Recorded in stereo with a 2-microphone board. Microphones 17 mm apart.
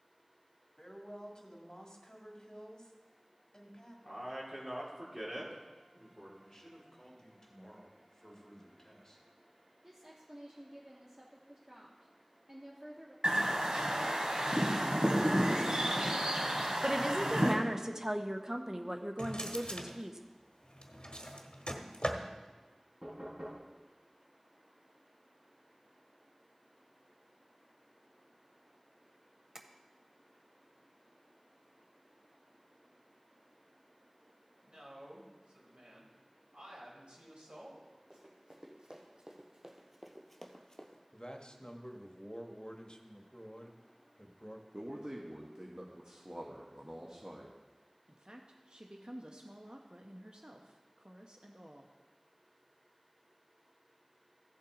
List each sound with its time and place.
0.8 s a woman speaking: 50° left (ahead or behind), 1.8 m
4.0 s a man speaking: 25° right (ahead or behind), 3 m
6.4 s a man speaking: 30° left (ahead or behind), 2.5 m
9.8 s a woman speaking: 45° right (ahead or behind), 1.2 m
13.2 s a bird: 60° right (ahead or behind), 1.3 m
16.8 s a woman speaking: 25° right (ahead or behind), 0.7 m
19.2 s a drawer: 60° left (ahead or behind), 0.9 m
23.0 s knocking: 55° right (ahead or behind), 4.5 m
29.6 s tapping: 25° right (ahead or behind), 0.7 m
34.6 s a man speaking: 80° right, 3.5 m
38.1 s running footsteps: 60° right (ahead or behind), 3 m; by 41.0 s 45° left (ahead or behind), 1.4 m
41.1 s a man speaking: 60° left (ahead or behind), 0.9 m
44.7 s a man speaking: 40° right (ahead or behind), 1.0 m
48.1 s a woman speaking: 55° right (ahead or behind), 0.7 m